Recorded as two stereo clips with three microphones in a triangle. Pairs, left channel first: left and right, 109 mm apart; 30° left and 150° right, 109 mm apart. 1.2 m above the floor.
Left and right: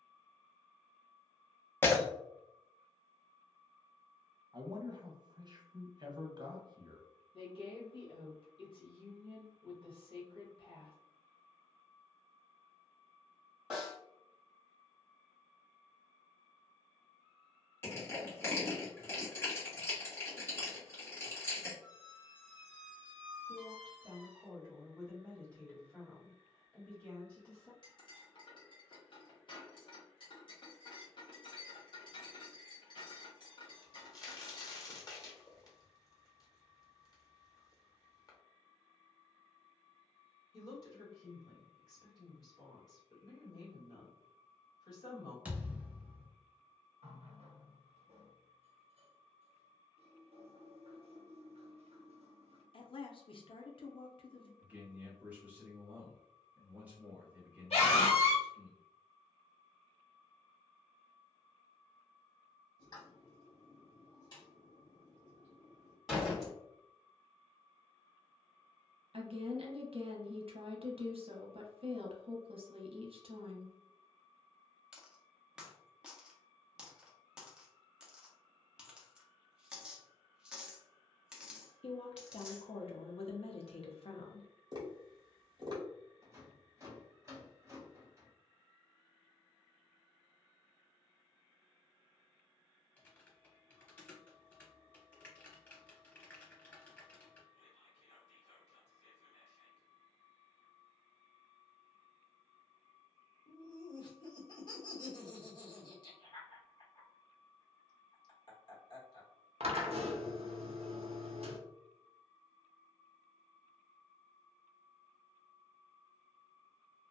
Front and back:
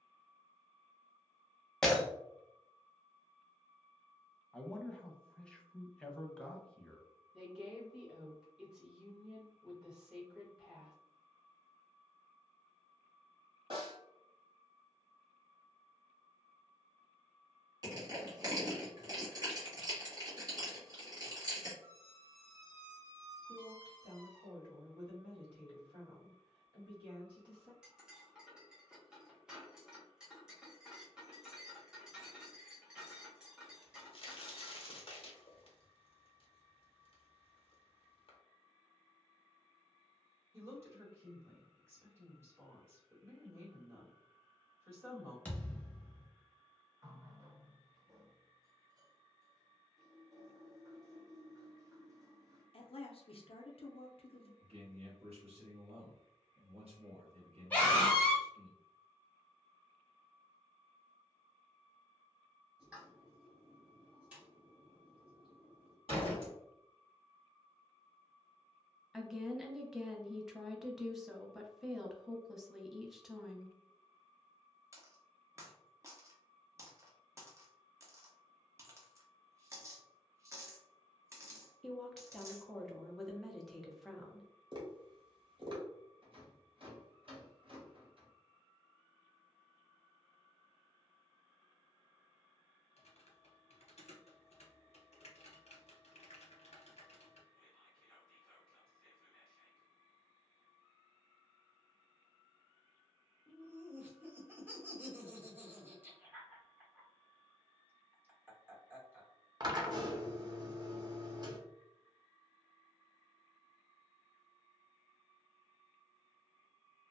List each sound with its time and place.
1.8 s breaking glass: 105° left, 0.7 m
4.5 s a man speaking: 50° right, 0.6 m
7.3 s a woman speaking: 125° left, 1.1 m
13.7 s a snare drum: 170° right, 1.6 m
17.8 s crushing: 155° left, 1.2 m
21.8 s a squeak: 160° right, 0.7 m
23.5 s a woman speaking: 165° left, 1.3 m
27.8 s cutlery clinking: 130° left, 0.9 m
33.8 s a crack: 45° left, 0.7 m
40.5 s a woman speaking: 145° left, 1.4 m
45.5 s a thud: 30° right, 0.8 m
47.0 s a running tap: 95° right, 0.7 m
52.7 s a man speaking: 55° left, 0.5 m
54.6 s a man speaking: 165° right, 1.4 m
57.7 s a scream: 105° left, 1.0 m
62.8 s a pop: 130° left, 1.7 m
66.1 s a door slam: 175° right, 1.6 m
69.1 s a woman speaking: 65° right, 0.6 m
74.9 s a dropped coin: 165° right, 0.7 m
81.8 s a woman speaking: 120° left, 0.6 m
84.7 s tapping: 130° right, 1.0 m
86.2 s a rattle: 150° right, 0.8 m
93.0 s typing on a keyboard: 15° left, 0.7 m
97.5 s whispering: 120° left, 1.5 m
103.5 s laughter: 140° left, 1.3 m
109.6 s a drill: 100° right, 0.6 m